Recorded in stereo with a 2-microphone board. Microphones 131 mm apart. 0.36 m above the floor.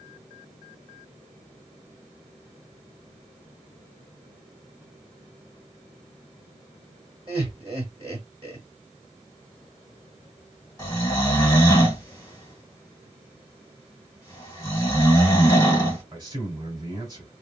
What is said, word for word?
I soon learned the answer.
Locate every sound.
7.3 s laughter: 40° right (ahead or behind), 1.6 m
10.8 s snoring: 25° left (ahead or behind), 1.5 m
16.1 s a man speaking: 30° right (ahead or behind), 1.8 m